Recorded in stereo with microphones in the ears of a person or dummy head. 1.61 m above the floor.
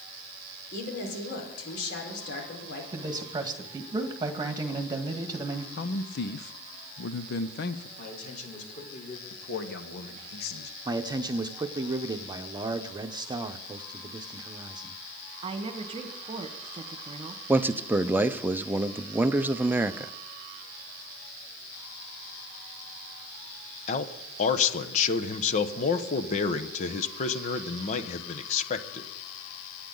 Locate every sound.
0.7 s a woman speaking: 70° left (ahead or behind), 5 m
2.9 s a man speaking: 20° right (ahead or behind), 1.8 m
5.8 s a man speaking: 65° left (ahead or behind), 0.8 m
8.0 s a man speaking: 50° left (ahead or behind), 4 m
9.3 s a man speaking: 65° left (ahead or behind), 1.6 m
10.8 s a man speaking: 25° right (ahead or behind), 0.9 m
15.4 s a woman speaking: 30° right (ahead or behind), 1.5 m
17.5 s a man speaking: 10° right (ahead or behind), 0.6 m
23.9 s a man speaking: 45° left (ahead or behind), 1.0 m